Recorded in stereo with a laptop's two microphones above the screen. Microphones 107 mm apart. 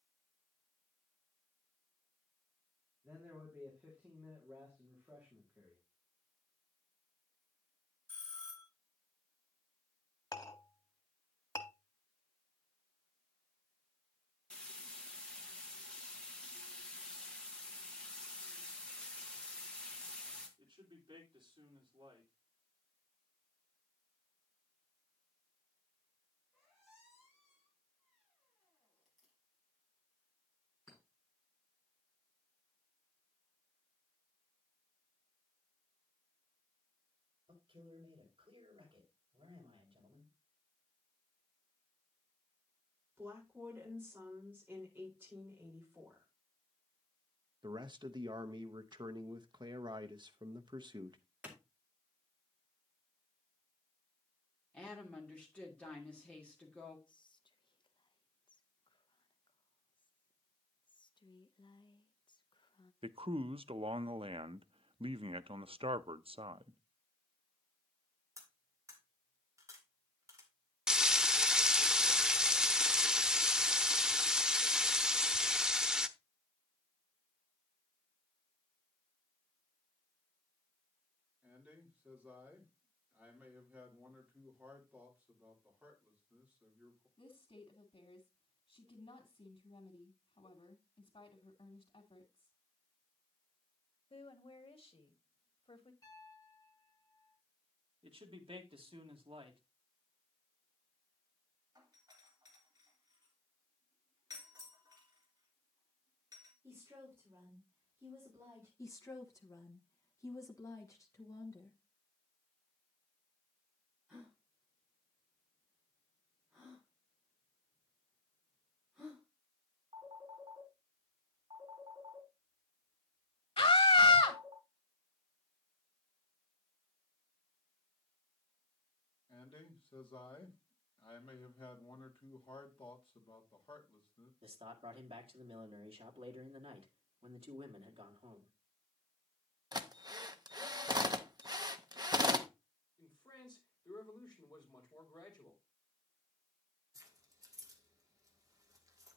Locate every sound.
3.0 s a man speaking: 20° right (ahead or behind), 2.5 m
8.1 s a bell: 20° left (ahead or behind), 2.5 m
10.3 s a clink: 40° left (ahead or behind), 1.1 m
14.5 s frying: 10° left (ahead or behind), 1.5 m
20.6 s a man speaking: 55° right (ahead or behind), 3.5 m
26.5 s a squeak: centre (ahead or behind), 4.5 m
30.9 s a clink: 35° left (ahead or behind), 6 m
37.5 s a man speaking: 55° right (ahead or behind), 5.5 m
43.2 s a woman speaking: 20° right (ahead or behind), 4 m
47.6 s a man speaking: 45° right (ahead or behind), 0.7 m
51.4 s a clap: 15° right (ahead or behind), 2 m
54.7 s a woman speaking: 10° left (ahead or behind), 2.5 m
57.1 s whispering: 50° left (ahead or behind), 0.6 m
63.0 s a man speaking: 60° right (ahead or behind), 0.5 m
68.4 s cutlery clinking: 30° right (ahead or behind), 2 m
70.9 s frying: 5° right (ahead or behind), 0.7 m
81.4 s a man speaking: 15° right (ahead or behind), 3 m
87.2 s a woman speaking: 60° left (ahead or behind), 2.5 m
94.1 s a woman speaking: 65° left (ahead or behind), 1.9 m
96.0 s a piano: 35° left (ahead or behind), 4 m
98.0 s a man speaking: 65° right (ahead or behind), 1.5 m
101.8 s a doorbell: 40° right (ahead or behind), 3 m
106.6 s a woman speaking: 25° right (ahead or behind), 4 m
108.8 s a woman speaking: 30° left (ahead or behind), 1.1 m
114.1 s a gasp: 5° right (ahead or behind), 5.5 m
119.9 s a phone ringing: 65° right (ahead or behind), 5 m
123.6 s a scream: 65° left (ahead or behind), 2.5 m
129.3 s a man speaking: 55° left (ahead or behind), 2 m
134.4 s a man speaking: 70° right (ahead or behind), 1.8 m
139.7 s a drill: 40° right (ahead or behind), 0.6 m
143.0 s a man speaking: 40° left (ahead or behind), 4 m
146.9 s keys jangling: 35° right (ahead or behind), 1.5 m